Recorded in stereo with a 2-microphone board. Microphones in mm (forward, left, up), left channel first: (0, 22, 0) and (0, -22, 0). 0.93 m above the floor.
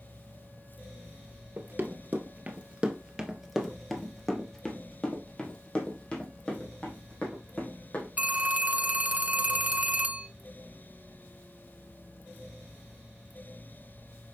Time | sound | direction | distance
1.6 | running footsteps | 50° right (ahead or behind) | 1.3 m
8.2 | a phone ringing | 30° right (ahead or behind) | 0.9 m